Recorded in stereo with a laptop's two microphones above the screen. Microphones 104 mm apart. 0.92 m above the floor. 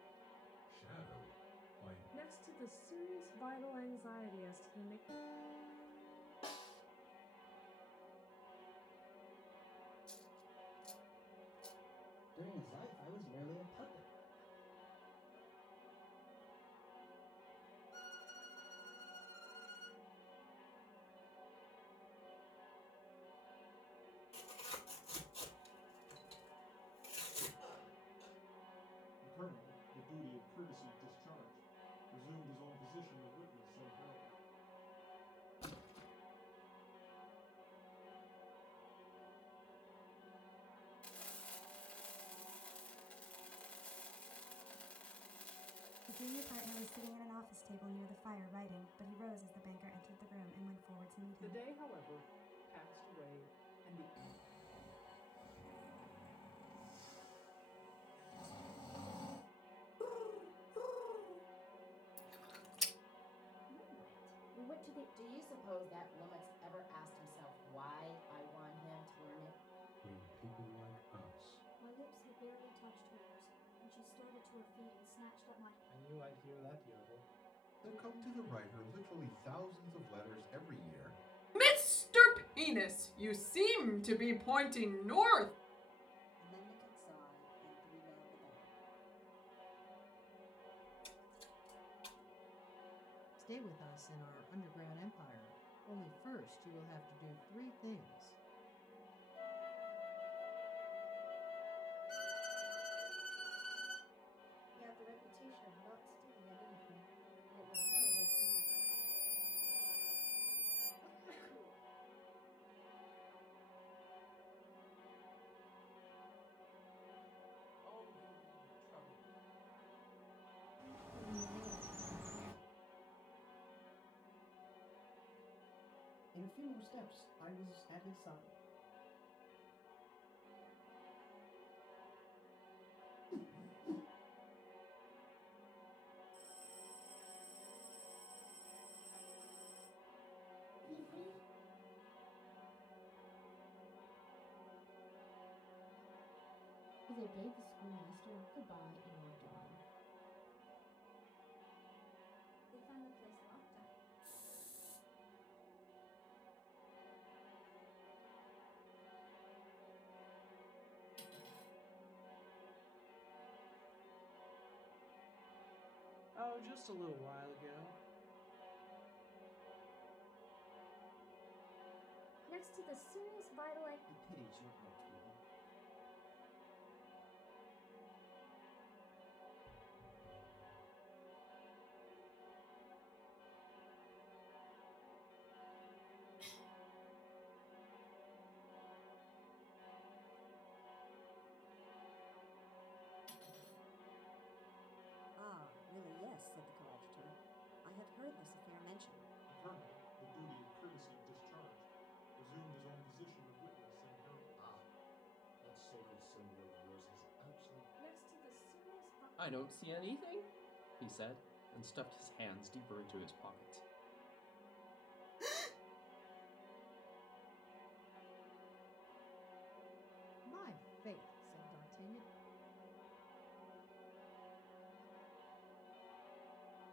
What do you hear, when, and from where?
0.7 s a man speaking: 40° left (ahead or behind), 4 m
2.1 s a woman speaking: 25° left (ahead or behind), 0.7 m
5.1 s a guitar: 50° left (ahead or behind), 6 m
6.4 s a snare drum: 65° left (ahead or behind), 1.8 m
10.1 s a dropped coin: 10° left (ahead or behind), 0.7 m
12.3 s a man speaking: 70° left (ahead or behind), 2 m
17.9 s a violin: 35° left (ahead or behind), 1.3 m
24.3 s tearing paper: 75° left (ahead or behind), 1.8 m
27.6 s a squeak: 85° left, 7 m
29.2 s a man speaking: 40° left (ahead or behind), 5 m
35.6 s a splash: 80° left, 1.5 m
41.0 s frying: 10° left (ahead or behind), 1.2 m
46.1 s a woman speaking: 30° right (ahead or behind), 1.2 m
51.4 s a woman speaking: 15° left (ahead or behind), 2 m
54.2 s snoring: 55° left (ahead or behind), 1.5 m
60.0 s a bird: 55° left (ahead or behind), 1.0 m
62.2 s chewing: centre (ahead or behind), 1.5 m
63.7 s a woman speaking: 25° left (ahead or behind), 1.6 m
65.2 s a woman speaking: 5° left (ahead or behind), 2 m
70.0 s a man speaking: centre (ahead or behind), 1.7 m
71.8 s a woman speaking: 65° left (ahead or behind), 6 m
75.9 s a man speaking: 5° right (ahead or behind), 2 m
77.8 s a man speaking: centre (ahead or behind), 1.9 m
81.5 s a shout: 5° left (ahead or behind), 1.2 m
86.4 s a woman speaking: 40° left (ahead or behind), 2.5 m
90.8 s a splash: 65° left (ahead or behind), 1.6 m
93.4 s a woman speaking: 30° left (ahead or behind), 0.7 m
99.3 s a flute: 65° left (ahead or behind), 1.2 m
102.1 s a violin: centre (ahead or behind), 2.5 m
104.8 s a woman speaking: 25° right (ahead or behind), 3 m
107.7 s a scream: 70° left (ahead or behind), 2.5 m
111.0 s a sneeze: 20° left (ahead or behind), 4.5 m
117.8 s a woman speaking: 10° left (ahead or behind), 4.5 m
120.8 s a bird: 25° right (ahead or behind), 1.2 m
126.3 s a man speaking: 60° left (ahead or behind), 3.5 m
133.3 s a whoosh: 40° left (ahead or behind), 1.3 m
136.3 s a bell: 75° left (ahead or behind), 3 m
140.8 s a child speaking: 20° right (ahead or behind), 2 m
147.1 s a woman speaking: 50° left (ahead or behind), 5.5 m
152.7 s a woman speaking: 25° left (ahead or behind), 2.5 m
154.2 s a hiss: 50° left (ahead or behind), 6.5 m
161.2 s cutlery clinking: 75° left (ahead or behind), 2 m
166.3 s a woman speaking: 25° right (ahead or behind), 0.9 m
172.5 s a woman speaking: 25° left (ahead or behind), 0.8 m
174.1 s a man speaking: 45° left (ahead or behind), 4.5 m
179.7 s footsteps: 75° left (ahead or behind), 4 m; by 180.8 s 70° left (ahead or behind), 4.5 m
186.4 s a cough: 15° right (ahead or behind), 2.5 m
193.3 s cutlery clinking: 10° left (ahead or behind), 4 m
195.4 s a woman speaking: 50° right (ahead or behind), 0.6 m
199.5 s a man speaking: 65° left (ahead or behind), 1.7 m
204.6 s a man speaking: 70° left (ahead or behind), 5.5 m
208.0 s a woman speaking: 35° left (ahead or behind), 2.5 m
209.4 s a woman speaking: 50° left (ahead or behind), 1.0 m
215.4 s a gasp: centre (ahead or behind), 1.3 m
220.4 s a woman speaking: 30° left (ahead or behind), 0.7 m